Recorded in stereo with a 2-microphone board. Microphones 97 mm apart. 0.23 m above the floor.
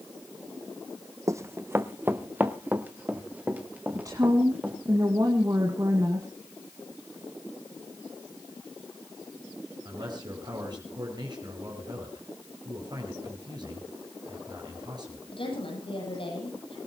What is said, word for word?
Tone in the one word were enough. Unless your powers of coordination are well developed, you will find it confusing, if not impossible. Gentlemen, the other day,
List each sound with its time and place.
1.3 s running footsteps: 30° right (ahead or behind), 0.6 m; by 4.8 s 15° right (ahead or behind), 4 m
4.0 s a woman speaking: 35° right (ahead or behind), 1.9 m
9.8 s a man speaking: 45° right (ahead or behind), 5 m
15.3 s a woman speaking: 65° left (ahead or behind), 8.5 m